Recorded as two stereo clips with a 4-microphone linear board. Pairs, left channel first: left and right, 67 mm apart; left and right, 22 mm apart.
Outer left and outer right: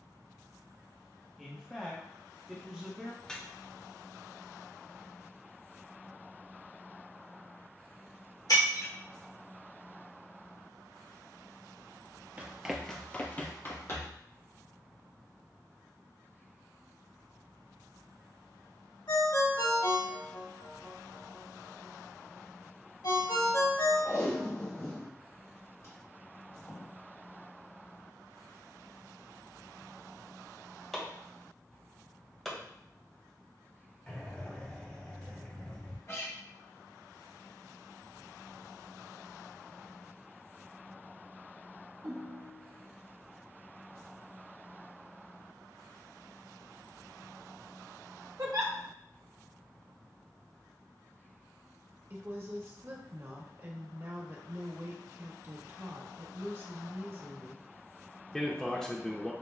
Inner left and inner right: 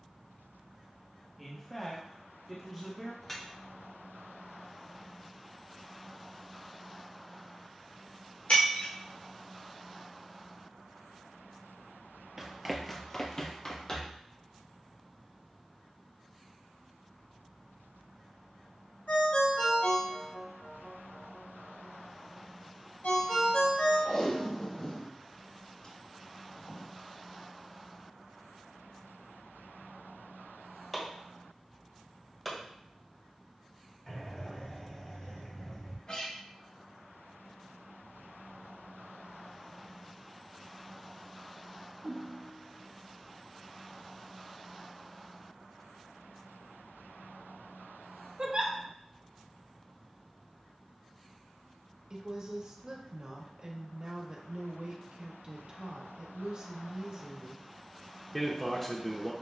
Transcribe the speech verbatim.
In fact, it was a very It was a slip knot, and now that no weight kept it taut, it loosened easily. Hidden Fox had been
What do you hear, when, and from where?
1.4 s a man speaking: 5° right (ahead or behind), 1.0 m
3.2 s dripping: 10° left (ahead or behind), 0.7 m
8.5 s breaking glass: 65° left (ahead or behind), 1.7 m
12.4 s running footsteps: 25° right (ahead or behind), 0.9 m; by 14.2 s 40° left (ahead or behind), 2.0 m
19.1 s a ringtone: 75° left (ahead or behind), 2 m
24.1 s tape being pulled: 45° left (ahead or behind), 2 m
30.9 s chopping: 5° left (ahead or behind), 1.7 m
34.1 s breathing: 20° left (ahead or behind), 2 m
36.1 s a guitar: 45° left (ahead or behind), 1.6 m
42.0 s a ringtone: 60° right (ahead or behind), 1.4 m
48.4 s a giggle: 55° right (ahead or behind), 1.1 m
52.1 s a woman speaking: 40° right (ahead or behind), 1.0 m
58.3 s a man speaking: 5° left (ahead or behind), 0.6 m